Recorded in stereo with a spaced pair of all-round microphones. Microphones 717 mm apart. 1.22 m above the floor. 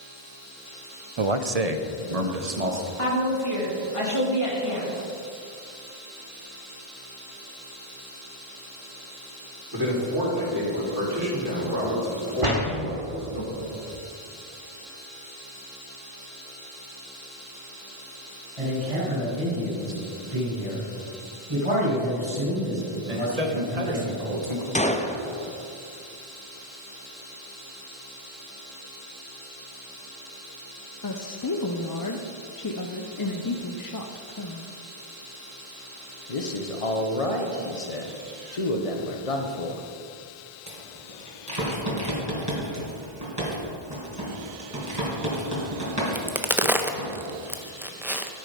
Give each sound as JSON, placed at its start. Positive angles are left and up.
{"t": 1.2, "sound": "a man speaking", "side_deg": -45, "distance_m": 0.6}
{"t": 3.0, "sound": "a woman speaking", "side_deg": 45, "distance_m": 2.0}
{"t": 9.7, "sound": "a man speaking", "side_deg": -30, "distance_m": 3.5}
{"t": 12.4, "sound": "a door slam", "side_deg": -45, "distance_m": 2.0}
{"t": 18.6, "sound": "a man speaking", "side_deg": -50, "distance_m": 4.0}
{"t": 23.1, "sound": "a man speaking", "side_deg": -60, "distance_m": 1.5}
{"t": 24.8, "sound": "a gunshot", "side_deg": 10, "distance_m": 0.6}
{"t": 31.0, "sound": "a woman speaking", "side_deg": 30, "distance_m": 0.6}
{"t": 36.3, "sound": "a man speaking", "side_deg": 55, "distance_m": 1.0}
{"t": 40.7, "sound": "a rattle", "side_deg": -35, "distance_m": 3.5}
{"t": 46.1, "sound": "a crack", "side_deg": -5, "distance_m": 0.5}